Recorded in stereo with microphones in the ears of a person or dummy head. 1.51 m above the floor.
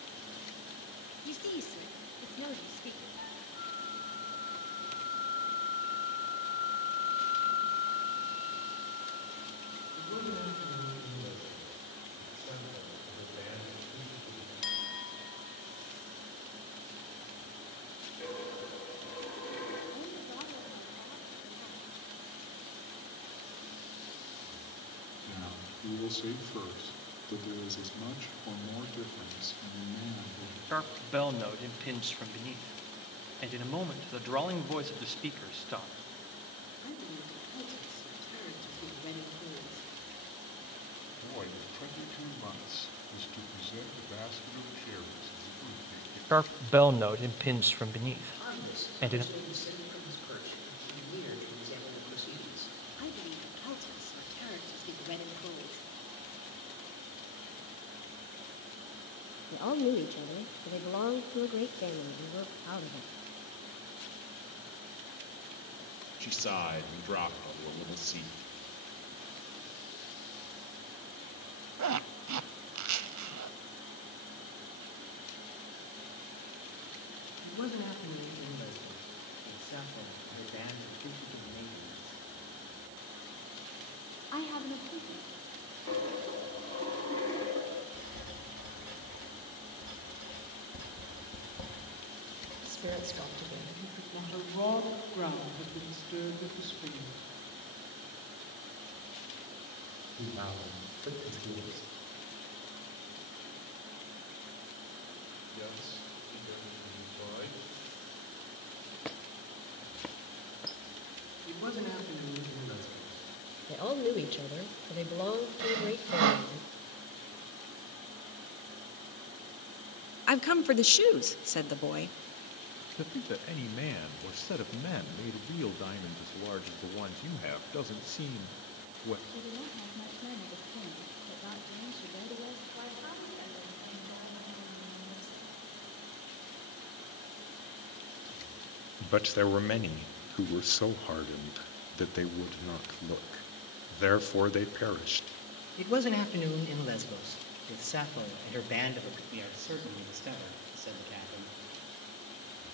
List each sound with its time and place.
1.2 s a woman speaking: 85° left, 0.8 m
3.2 s a flute: 50° left (ahead or behind), 1.9 m
9.9 s a man speaking: 35° left (ahead or behind), 5.5 m
14.6 s a clink: 60° left (ahead or behind), 4.5 m
18.2 s a dropped coin: 70° left (ahead or behind), 9 m
19.9 s a woman speaking: 30° left (ahead or behind), 3.5 m
25.3 s a man speaking: 85° left, 3 m
30.7 s a man speaking: 5° left (ahead or behind), 1.3 m
36.8 s a woman speaking: 35° left (ahead or behind), 5 m
41.2 s a man speaking: 45° left (ahead or behind), 3 m
46.3 s a man speaking: 15° right (ahead or behind), 0.5 m
48.2 s a man speaking: 85° left, 7 m
53.0 s a woman speaking: 65° left (ahead or behind), 2.5 m
59.5 s a woman speaking: 85° left, 0.8 m
66.2 s a man speaking: 50° left (ahead or behind), 1.8 m
71.8 s a zipper: 80° right, 0.6 m
77.4 s a man speaking: 85° left, 2.5 m
84.3 s a woman speaking: 25° left (ahead or behind), 3.5 m
85.9 s a dropped coin: 20° left (ahead or behind), 2.5 m
87.9 s writing: 55° left (ahead or behind), 4.5 m
92.6 s a woman speaking: 20° right (ahead or behind), 2.5 m
94.1 s a woman speaking: 30° left (ahead or behind), 3.5 m
100.2 s a man speaking: 20° right (ahead or behind), 4 m
105.5 s a man speaking: 55° left (ahead or behind), 4.5 m
109.0 s a squeak: centre (ahead or behind), 0.6 m
111.5 s a man speaking: 20° left (ahead or behind), 4.5 m
113.7 s a woman speaking: 35° left (ahead or behind), 1.2 m
115.6 s sawing: 55° right (ahead or behind), 0.6 m
120.3 s a woman speaking: 80° left, 0.7 m
123.0 s a man speaking: 60° left (ahead or behind), 0.8 m
129.3 s a woman speaking: 20° left (ahead or behind), 1.5 m
132.7 s a woman speaking: 75° left (ahead or behind), 5 m
139.0 s a man speaking: 65° left (ahead or behind), 0.8 m
145.8 s a man speaking: 50° left (ahead or behind), 1.8 m
149.3 s a man speaking: 45° right (ahead or behind), 3 m